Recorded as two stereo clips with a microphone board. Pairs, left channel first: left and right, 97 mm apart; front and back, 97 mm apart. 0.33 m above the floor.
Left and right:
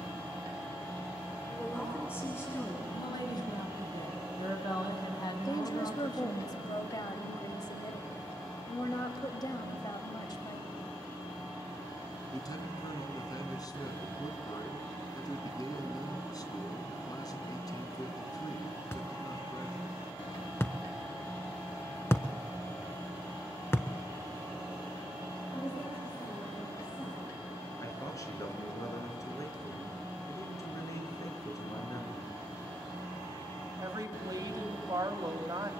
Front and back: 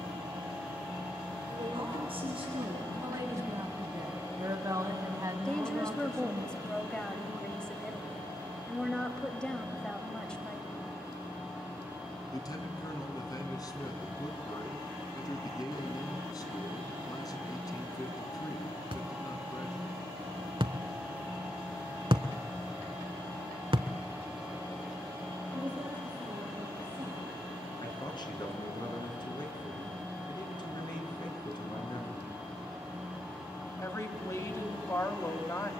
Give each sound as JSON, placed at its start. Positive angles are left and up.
{"t": 1.5, "sound": "a woman speaking", "azimuth_deg": 160, "distance_m": 6.0}
{"t": 2.9, "sound": "a woman speaking", "azimuth_deg": 125, "distance_m": 3.0}
{"t": 5.5, "sound": "a woman speaking", "azimuth_deg": 80, "distance_m": 1.8}
{"t": 12.3, "sound": "a man speaking", "azimuth_deg": 45, "distance_m": 3.0}
{"t": 18.9, "sound": "a thud", "azimuth_deg": 155, "distance_m": 1.0}
{"t": 25.5, "sound": "a woman speaking", "azimuth_deg": 105, "distance_m": 8.0}
{"t": 27.8, "sound": "a man speaking", "azimuth_deg": 40, "distance_m": 3.5}
{"t": 33.8, "sound": "a woman speaking", "azimuth_deg": -50, "distance_m": 1.6}